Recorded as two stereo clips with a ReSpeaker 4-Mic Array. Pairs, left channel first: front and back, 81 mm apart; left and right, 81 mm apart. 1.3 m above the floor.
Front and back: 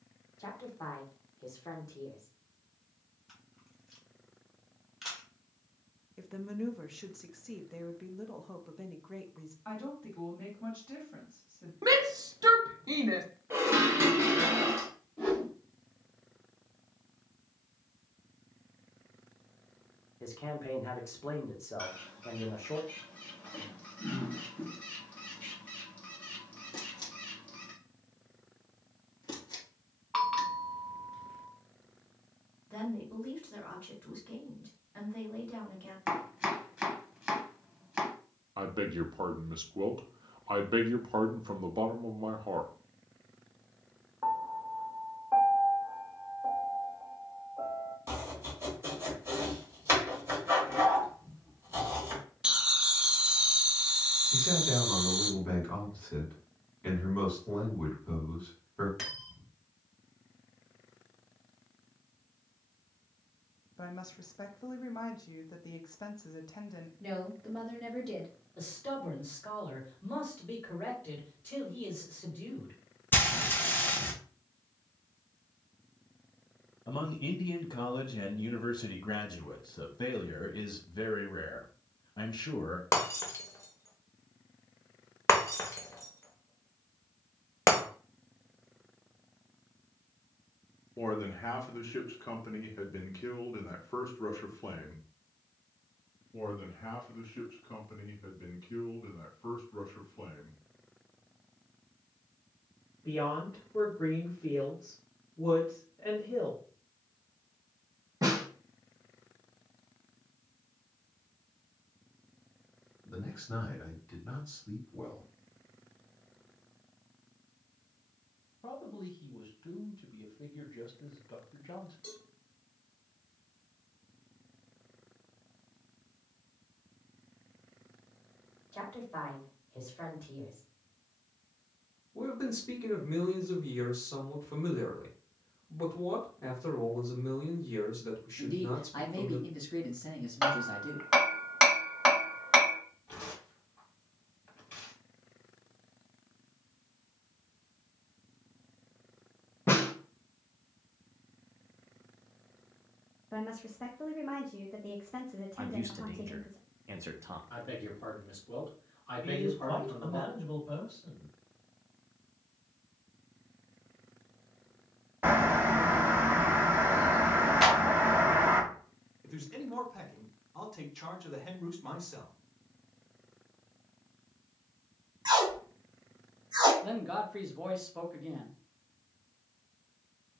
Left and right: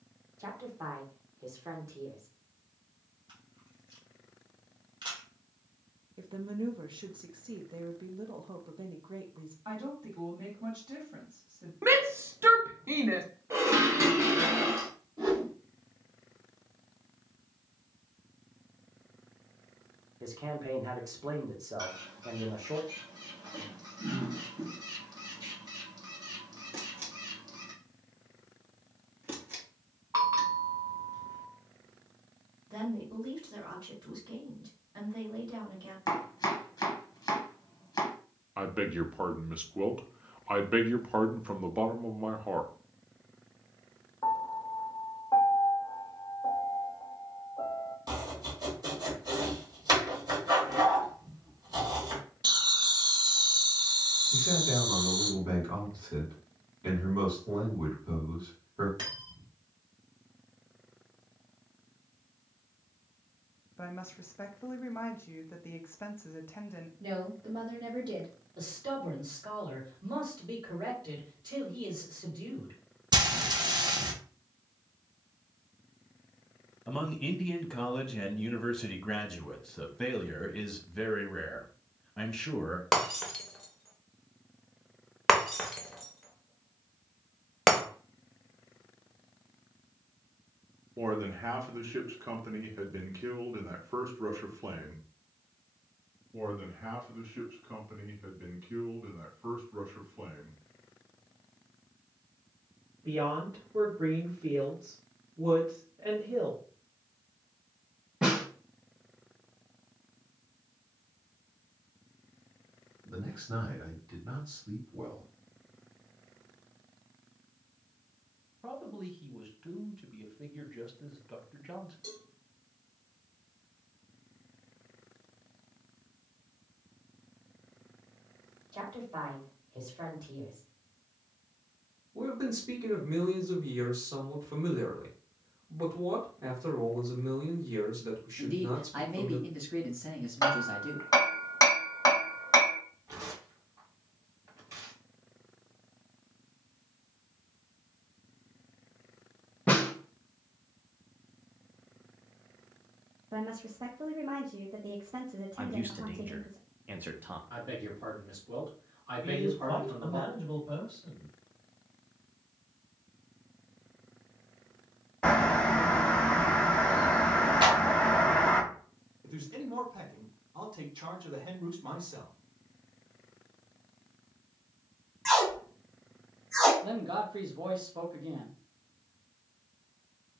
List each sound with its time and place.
0.4 s a woman speaking: 45° right, 1.2 m
3.3 s a camera shutter: 90° right, 1.2 m
6.2 s a woman speaking: 90° right, 0.6 m
9.7 s a woman speaking: 75° right, 1.8 m
11.8 s a shout: 145° right, 0.5 m
13.5 s dishes clattering: 130° right, 0.7 m
15.2 s a whoosh: 60° right, 1.6 m
20.2 s a man speaking: 55° right, 1.0 m
21.8 s a bird: 70° right, 1.1 m
26.7 s a camera shutter: 30° right, 1.2 m
30.1 s a bell: 80° right, 0.7 m
32.7 s a woman speaking: 70° right, 1.7 m
36.1 s chopping: 110° left, 0.9 m
38.6 s a man speaking: 165° right, 0.5 m
44.2 s a piano: 125° left, 0.6 m
48.1 s chopping: 120° right, 1.1 m
52.4 s laughter: 105° right, 0.5 m
54.3 s a man speaking: 70° right, 2 m
59.0 s cutlery clinking: 90° right, 1.4 m
63.8 s a woman speaking: 30° left, 0.6 m
67.0 s a woman speaking: 85° right, 1.1 m
68.6 s a man speaking: 65° right, 2.0 m
73.1 s frying: 65° right, 0.6 m
76.9 s a man speaking: 5° left, 0.8 m
82.9 s breaking glass: 5° left, 0.7 m
91.0 s a man speaking: 45° right, 0.9 m
96.3 s a man speaking: 30° right, 1.9 m
103.0 s a woman speaking: 55° right, 1.4 m
108.2 s a snare drum: 170° right, 0.9 m
113.0 s a man speaking: 65° right, 2 m
118.6 s a man speaking: 5° right, 0.9 m
122.0 s a cowbell: 70° right, 2 m
128.7 s a woman speaking: 60° right, 2 m
132.2 s a man speaking: 50° right, 1.4 m
138.4 s a man speaking: 25° right, 1.5 m
140.4 s hammering: 95° left, 0.9 m
143.1 s tearing paper: 60° right, 1.7 m
149.7 s a snare drum: 35° left, 0.6 m
153.3 s a woman speaking: 80° right, 0.7 m
155.6 s a man speaking: 145° right, 0.5 m
157.5 s a man speaking: 55° right, 1.5 m
159.2 s a man speaking: 60° right, 2 m
165.2 s a bird: 150° left, 0.6 m
167.6 s a clap: 90° right, 1.0 m
169.2 s a man speaking: 90° right, 1.1 m
175.2 s tape being pulled: straight behind, 0.9 m
176.8 s a man speaking: 95° right, 0.9 m